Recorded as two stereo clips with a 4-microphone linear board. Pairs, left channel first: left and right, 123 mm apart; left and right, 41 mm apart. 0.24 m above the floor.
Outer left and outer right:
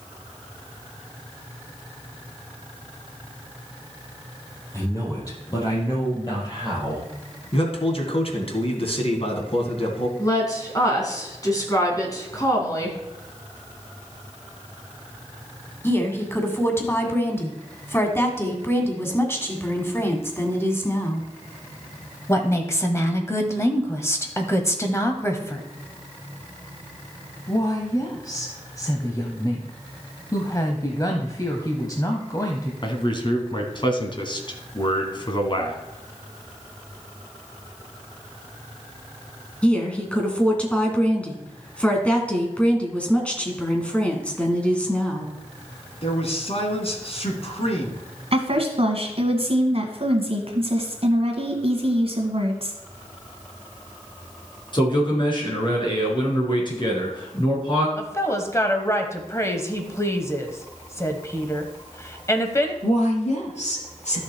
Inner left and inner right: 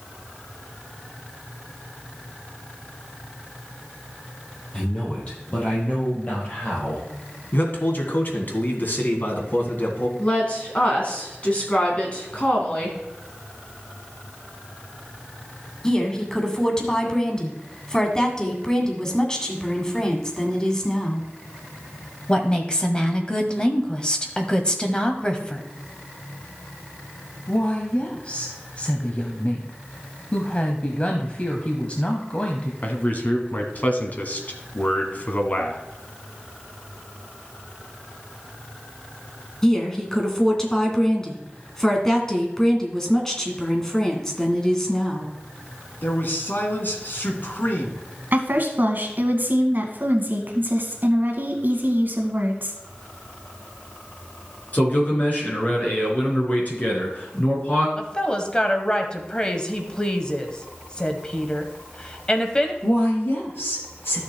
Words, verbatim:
I know it, but I know not how. You have told your coachman to leave the city by the Porta del Popolo. Let us describe it calmly. Here he could afford to buy brandy, for at that day brandy was much cheaper in France than it is now. What makes a man a good linguist, a good stenographer? Why, yes, said the young mate, who had begun to fear he was not going to. I have reserved my pleasantest word for the lad. Here he could afford to buy brandy, for at that day brandy was much cheaper in France than it is now. There was silence supreme. At first blush, it would seem that fluency consists in a ready, easy use of words. So Gilgamesh and Arad Ea went on their way together. Norpot... A fellow's got a right to praise he pleases, said Peter. And if it... Why, yes, said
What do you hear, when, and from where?
4.7 s a man speaking: 25° left (ahead or behind), 5.5 m; by 7.1 s 40° left (ahead or behind), 6 m
7.5 s a man speaking: 50° left (ahead or behind), 1.9 m
10.2 s a woman speaking: 30° left (ahead or behind), 2.5 m
15.8 s a woman speaking: 20° left (ahead or behind), 1.8 m
22.3 s a woman speaking: 20° left (ahead or behind), 1.3 m
27.5 s a woman speaking: 30° left (ahead or behind), 1.1 m
32.8 s a man speaking: 40° left (ahead or behind), 1.6 m
39.6 s a woman speaking: 10° left (ahead or behind), 2 m
46.0 s a man speaking: 50° left (ahead or behind), 2.5 m
48.3 s a woman speaking: 50° right (ahead or behind), 1.9 m
54.7 s a man speaking: 40° left (ahead or behind), 4 m
58.0 s a woman speaking: 25° left (ahead or behind), 1.1 m
62.8 s a woman speaking: 65° left (ahead or behind), 4 m